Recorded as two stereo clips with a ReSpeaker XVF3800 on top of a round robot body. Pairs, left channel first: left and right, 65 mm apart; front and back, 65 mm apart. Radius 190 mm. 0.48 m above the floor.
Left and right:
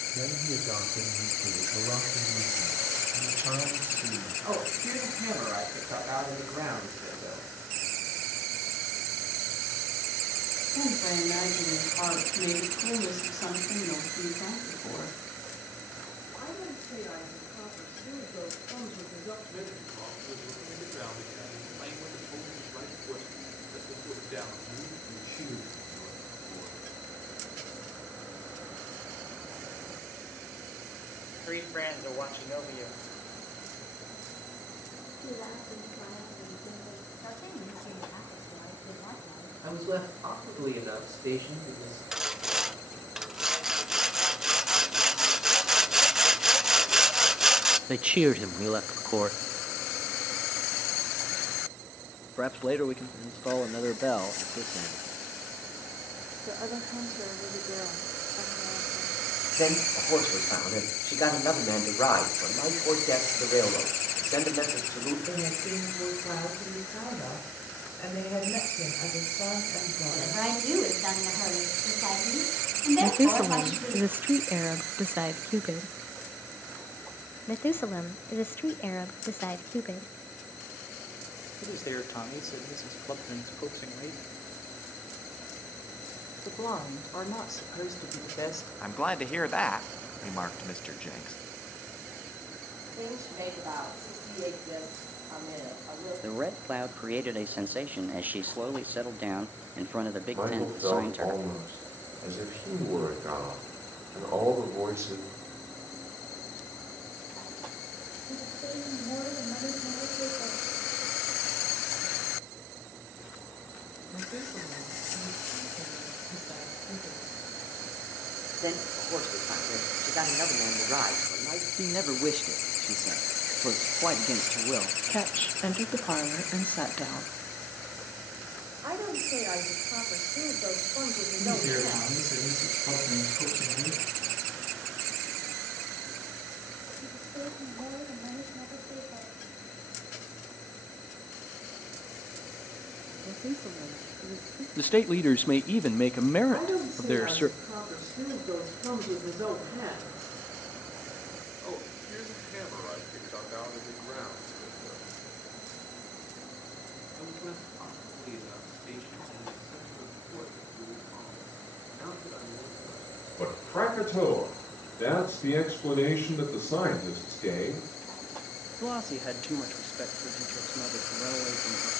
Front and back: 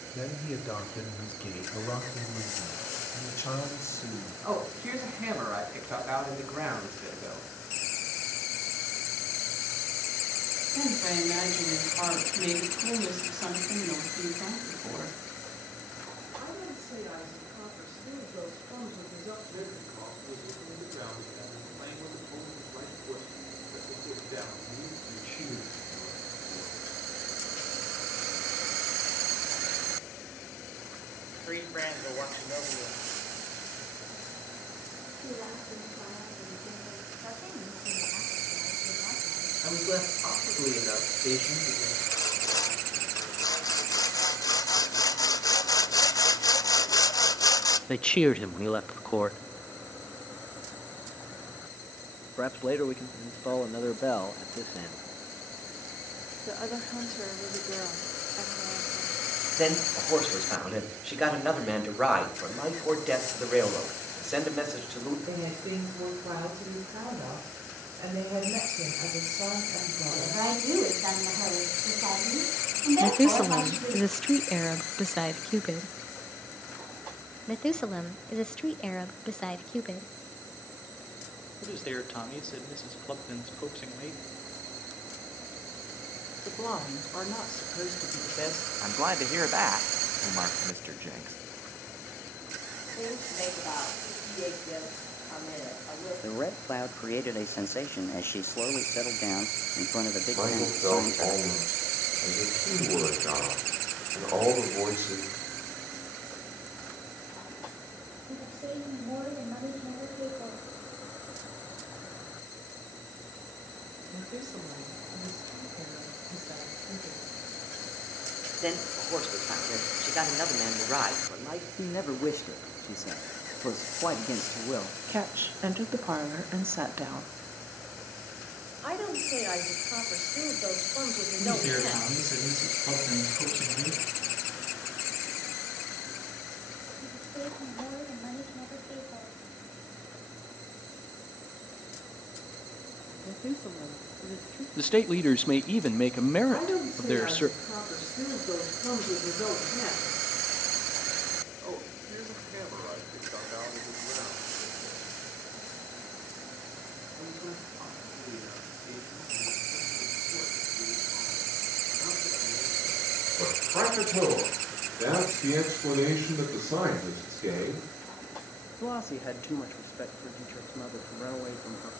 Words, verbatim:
Then he adopted Mickey, a rocking monkey, and the child soothed. Oh, here's a hammer I picked up out of the ground, Bingo. Thanks by imagining Harp made the coolest of something nobody thought before. I wouldn't say I was a copper, still those thumbs with his up. Mister Cobb was looking at the ground again and playing with the toe of his right foot as the foot down moved and cheered toward the floor. Three friends are watching over you. He laughed and smiled and Bingo. Nothing in having the apple fly did not matter. I was left awkwardly enough stationed again. They cheered him when he left the court. Perhaps later we can install another bell at this end. The other hunter was a girl, Atalanta. Then a horse was found, and she got another man to ride for life or death to the railroad to send a message to Luther. They had been for a while to be proud of, and they had met him as a son and brother. Whatever I do is done in a hurry, beside me. And Methuselah is a street Arab beside Cupid. Methuselah is a street Arab beside Cupid. What is there, Tommy? Said Missus Clumpkins coaxingly. The blind are not supposed to be the best. I'm glad to hear that, remarked Mister Jenks. Things make about fifty-eight discs a minute. A little. The red cloud created a sensation as she slowly settled down in front of the big tent beside her. Almost as if he were a god, and all the voices. He was saying more than money can ever pay for. Methuselah is a street Arab beside Cupid. Then a horse was found, and she got another man to ride for life. He never wished it, she said. It was quite against her will. Ketch entered the parlor and sat down. I don't say I was a copper, still those thumbs with his own hands. There, Tommy, said Missus Clumpkins coaxingly. He will save me more than money can ever pay for. Methuselah is a street. The state leaders may even make a merit of their service. Copper steals those thumbs with his own hands. Oh, here's a hammer I picked up out of the ground, Bingo. I was left awkwardly enough stationed when the center of the court grew hollow. Mounted, I looked away. But Krakatoa, that's the explanation that the scientists gave. Flossie had too much respect for Dietrich's mother to run away from her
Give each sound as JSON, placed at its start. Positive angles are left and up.
{"t": 0.1, "sound": "a man speaking", "azimuth_deg": -75, "distance_m": 3.0}
{"t": 4.4, "sound": "a man speaking", "azimuth_deg": -115, "distance_m": 5.0}
{"t": 10.8, "sound": "a woman speaking", "azimuth_deg": 100, "distance_m": 5.0}
{"t": 16.4, "sound": "a woman speaking", "azimuth_deg": 150, "distance_m": 9.0}
{"t": 19.4, "sound": "a man speaking", "azimuth_deg": -165, "distance_m": 7.5}
{"t": 25.1, "sound": "a man speaking", "azimuth_deg": 75, "distance_m": 6.0}
{"t": 31.5, "sound": "a man speaking", "azimuth_deg": 45, "distance_m": 3.0}
{"t": 35.2, "sound": "a woman speaking", "azimuth_deg": 120, "distance_m": 7.0}
{"t": 37.2, "sound": "a woman speaking", "azimuth_deg": 115, "distance_m": 4.5}
{"t": 39.6, "sound": "a man speaking", "azimuth_deg": -110, "distance_m": 8.5}
{"t": 42.1, "sound": "sawing", "azimuth_deg": -10, "distance_m": 0.7}
{"t": 47.9, "sound": "a man speaking", "azimuth_deg": -50, "distance_m": 0.7}
{"t": 52.4, "sound": "a man speaking", "azimuth_deg": 25, "distance_m": 0.8}
{"t": 56.5, "sound": "a woman speaking", "azimuth_deg": -80, "distance_m": 2.0}
{"t": 59.6, "sound": "a man speaking", "azimuth_deg": 100, "distance_m": 3.5}
{"t": 65.2, "sound": "a woman speaking", "azimuth_deg": 145, "distance_m": 9.5}
{"t": 70.1, "sound": "a woman speaking", "azimuth_deg": -170, "distance_m": 5.5}
{"t": 73.0, "sound": "a woman speaking", "azimuth_deg": -80, "distance_m": 0.9}
{"t": 77.5, "sound": "a woman speaking", "azimuth_deg": 70, "distance_m": 0.8}
{"t": 81.6, "sound": "a man speaking", "azimuth_deg": 75, "distance_m": 1.6}
{"t": 86.5, "sound": "a woman speaking", "azimuth_deg": 75, "distance_m": 2.0}
{"t": 88.8, "sound": "a man speaking", "azimuth_deg": 155, "distance_m": 0.9}
{"t": 92.9, "sound": "a woman speaking", "azimuth_deg": -55, "distance_m": 5.5}
{"t": 96.2, "sound": "a man speaking", "azimuth_deg": -35, "distance_m": 1.1}
{"t": 100.3, "sound": "a man speaking", "azimuth_deg": -130, "distance_m": 4.0}
{"t": 108.3, "sound": "a woman speaking", "azimuth_deg": 125, "distance_m": 4.5}
{"t": 114.1, "sound": "a woman speaking", "azimuth_deg": 175, "distance_m": 3.5}
{"t": 118.6, "sound": "a man speaking", "azimuth_deg": -105, "distance_m": 2.0}
{"t": 121.8, "sound": "a man speaking", "azimuth_deg": 5, "distance_m": 1.1}
{"t": 125.1, "sound": "a woman speaking", "azimuth_deg": 145, "distance_m": 1.2}
{"t": 128.8, "sound": "a woman speaking", "azimuth_deg": -100, "distance_m": 3.5}
{"t": 131.4, "sound": "a man speaking", "azimuth_deg": -75, "distance_m": 8.0}
{"t": 137.0, "sound": "a woman speaking", "azimuth_deg": -70, "distance_m": 4.0}
{"t": 143.2, "sound": "a woman speaking", "azimuth_deg": -55, "distance_m": 1.3}
{"t": 144.8, "sound": "a man speaking", "azimuth_deg": 55, "distance_m": 0.7}
{"t": 146.5, "sound": "a woman speaking", "azimuth_deg": -65, "distance_m": 7.0}
{"t": 151.6, "sound": "a man speaking", "azimuth_deg": 180, "distance_m": 3.5}
{"t": 157.2, "sound": "a man speaking", "azimuth_deg": -175, "distance_m": 6.0}
{"t": 163.4, "sound": "a man speaking", "azimuth_deg": 140, "distance_m": 8.5}
{"t": 168.8, "sound": "a woman speaking", "azimuth_deg": 5, "distance_m": 1.1}